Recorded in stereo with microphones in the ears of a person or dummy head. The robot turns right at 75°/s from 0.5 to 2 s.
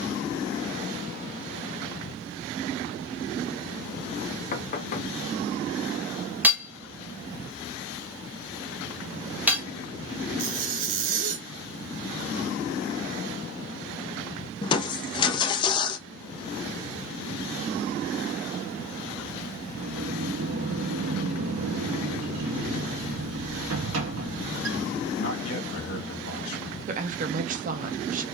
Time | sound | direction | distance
4.5 | knocking | 45° left (ahead or behind) | 0.6 m
6.4 | hammering | 5° right (ahead or behind) | 0.9 m
10.4 | a zipper | 45° right (ahead or behind) | 0.9 m
14.6 | crushing | 20° left (ahead or behind) | 0.6 m
19.8 | a sliding door | 85° right | 1.7 m
25.2 | a man speaking | 65° left (ahead or behind) | 1.8 m
26.9 | a woman speaking | 45° right (ahead or behind) | 0.9 m